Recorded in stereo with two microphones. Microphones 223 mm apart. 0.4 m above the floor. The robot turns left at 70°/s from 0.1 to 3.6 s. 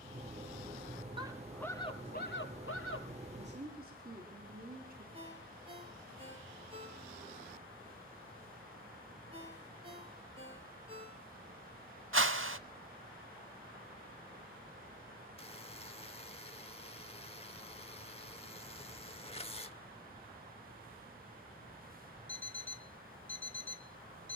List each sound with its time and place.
1.2 s a scream: 155° right, 2.5 m; by 3.1 s 70° left, 2.5 m
3.3 s a woman speaking: 60° right (ahead or behind), 4 m; by 5.0 s 45° right (ahead or behind), 4 m
5.1 s a ringtone: 25° right (ahead or behind), 5 m
12.1 s a whoosh: 65° right (ahead or behind), 0.7 m
15.4 s a buzzer: 25° left (ahead or behind), 0.9 m
22.3 s an alarm clock: 60° left (ahead or behind), 0.6 m